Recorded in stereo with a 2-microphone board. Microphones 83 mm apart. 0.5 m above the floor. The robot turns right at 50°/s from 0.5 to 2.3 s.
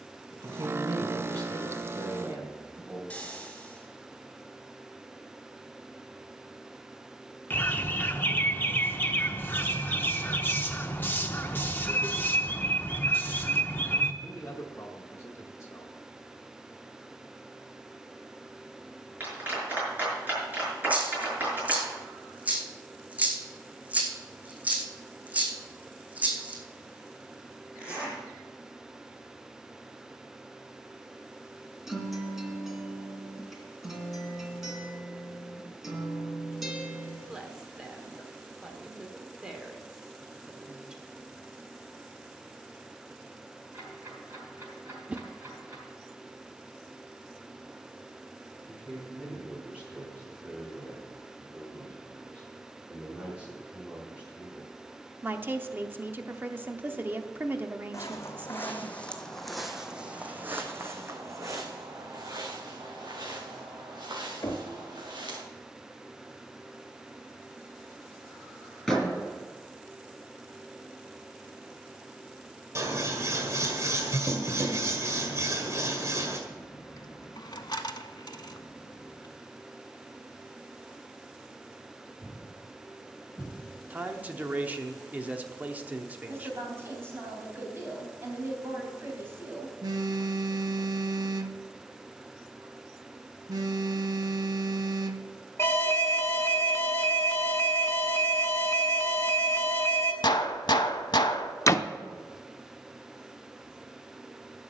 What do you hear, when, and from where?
0.3 s a man speaking: 115° right, 3.5 m; by 3.0 s 25° right, 3.5 m
3.1 s frying: 15° left (ahead or behind), 3 m
7.5 s a bird: 25° left (ahead or behind), 0.7 m
14.2 s a man speaking: 35° left (ahead or behind), 0.9 m
19.2 s a clap: 25° right (ahead or behind), 6 m
20.9 s a dropped coin: 20° right (ahead or behind), 1.8 m
27.8 s a zipper: 15° right (ahead or behind), 4 m
31.9 s a guitar: 5° right (ahead or behind), 3 m
37.3 s a woman speaking: 10° right (ahead or behind), 1.7 m
43.7 s ticking: 30° right (ahead or behind), 5 m
45.1 s a whoosh: 15° right (ahead or behind), 0.5 m
48.5 s a man speaking: 15° right (ahead or behind), 6 m
55.2 s a woman speaking: 25° right (ahead or behind), 0.7 m
57.9 s footsteps: 40° left (ahead or behind), 1.4 m; by 65.4 s 65° right (ahead or behind), 3.5 m
64.4 s knocking: 45° left (ahead or behind), 1.1 m
68.9 s a door slam: centre (ahead or behind), 5.5 m
72.8 s scissors: 40° right (ahead or behind), 1.7 m
76.5 s a dropped coin: 65° left (ahead or behind), 0.7 m
82.2 s a thud: 5° left (ahead or behind), 3.5 m
83.9 s a man speaking: 20° right (ahead or behind), 0.9 m
86.3 s a woman speaking: 30° right (ahead or behind), 3.5 m
89.8 s a phone buzzing: 60° right (ahead or behind), 0.6 m
95.6 s an alarm: 35° left (ahead or behind), 1.2 m
100.2 s a gunshot: 75° left (ahead or behind), 0.7 m
101.7 s a door slam: 40° left (ahead or behind), 0.5 m